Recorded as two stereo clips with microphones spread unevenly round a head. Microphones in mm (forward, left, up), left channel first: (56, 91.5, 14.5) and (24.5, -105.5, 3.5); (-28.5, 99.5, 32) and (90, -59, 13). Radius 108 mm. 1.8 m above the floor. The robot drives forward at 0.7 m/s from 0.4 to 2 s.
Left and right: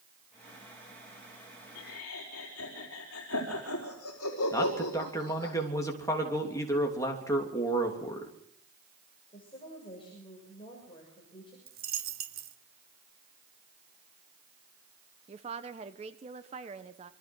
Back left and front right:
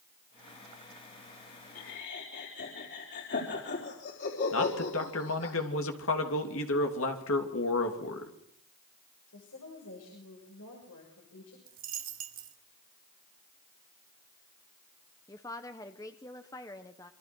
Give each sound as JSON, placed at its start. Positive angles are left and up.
{"t": 1.8, "sound": "laughter", "azimuth_deg": 95, "distance_m": 4.0}
{"t": 4.5, "sound": "a man speaking", "azimuth_deg": 155, "distance_m": 3.5}
{"t": 9.3, "sound": "a woman speaking", "azimuth_deg": 150, "distance_m": 6.5}
{"t": 11.7, "sound": "a dropped coin", "azimuth_deg": -90, "distance_m": 1.6}
{"t": 15.3, "sound": "a woman speaking", "azimuth_deg": -160, "distance_m": 1.0}